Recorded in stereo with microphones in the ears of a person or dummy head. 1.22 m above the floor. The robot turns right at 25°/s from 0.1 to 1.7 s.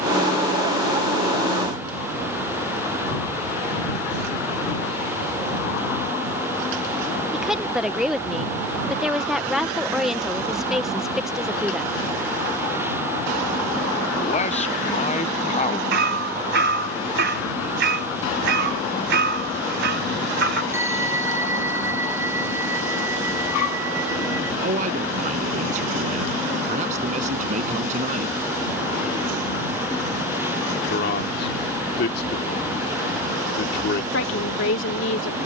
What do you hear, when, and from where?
7.3 s a woman speaking: 5° right (ahead or behind)
14.2 s a man speaking: 35° left (ahead or behind)
15.9 s hammering: 65° right (ahead or behind)
20.7 s a bell: 15° right (ahead or behind)
24.6 s a man speaking: 45° right (ahead or behind)
30.9 s a man speaking: 60° left (ahead or behind)
34.1 s a woman speaking: 80° left